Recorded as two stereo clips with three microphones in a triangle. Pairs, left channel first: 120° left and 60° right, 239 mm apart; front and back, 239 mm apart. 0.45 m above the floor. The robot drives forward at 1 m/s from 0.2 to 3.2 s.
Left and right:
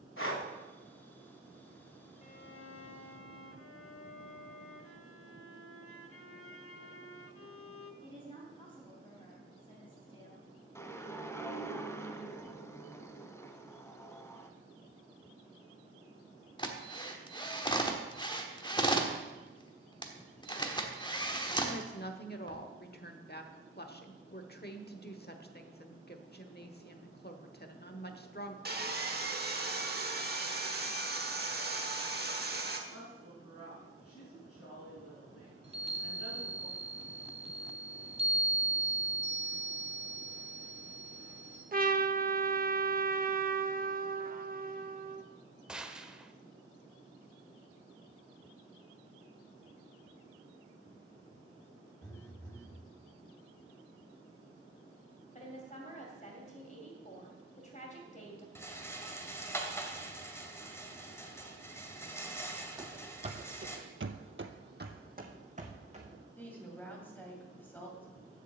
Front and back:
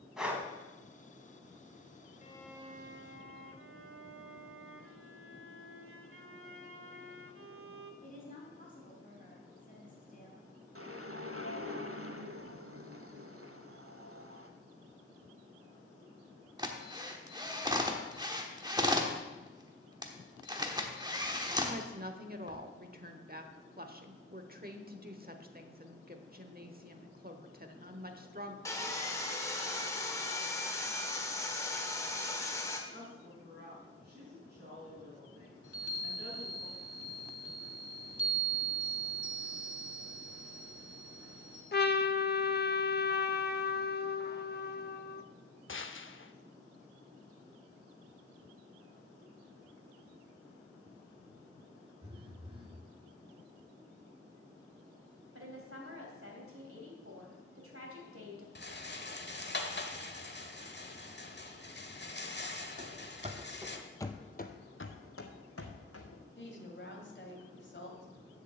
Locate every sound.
0.2 s breathing: 90° left, 1.4 m; by 0.5 s 105° left, 1.5 m
2.2 s a violin: 60° left, 0.5 m; by 7.9 s 150° left, 0.9 m
8.0 s a woman speaking: 55° left, 3.5 m
10.8 s a whoosh: 160° right, 0.9 m
16.6 s a drill: 145° left, 1.1 m
21.7 s a woman speaking: 145° left, 1.0 m
28.6 s sawing: 70° right, 1.2 m
32.9 s a woman speaking: 135° left, 5 m
35.6 s a chime: 5° left, 2.5 m
41.7 s a trumpet: 25° right, 0.7 m
45.7 s a gunshot: 25° left, 0.6 m
52.0 s a phone buzzing: straight behind, 1.3 m
55.4 s a woman speaking: 175° left, 2.5 m
58.5 s a rattle: 40° left, 1.1 m
62.8 s running footsteps: 135° right, 1.3 m; by 66.2 s straight ahead, 2 m
66.4 s a woman speaking: 40° left, 2.0 m